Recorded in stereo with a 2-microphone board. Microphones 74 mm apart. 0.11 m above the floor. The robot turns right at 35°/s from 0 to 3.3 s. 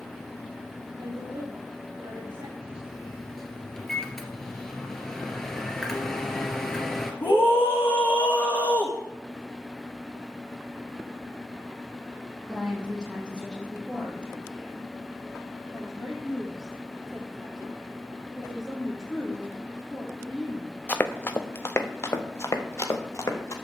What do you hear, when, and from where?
1.0 s a woman speaking: 130° right, 5 m; by 2.5 s 75° right, 5 m
2.6 s a microwave: 15° right (ahead or behind), 1.7 m; by 7.1 s 5° left (ahead or behind), 1.7 m
7.2 s a scream: 30° left (ahead or behind), 4 m
12.5 s a woman speaking: 10° right (ahead or behind), 5.5 m
15.7 s a woman speaking: 10° left (ahead or behind), 4.5 m
20.9 s running footsteps: 25° left (ahead or behind), 1.2 m; by 23.6 s 45° left (ahead or behind), 3 m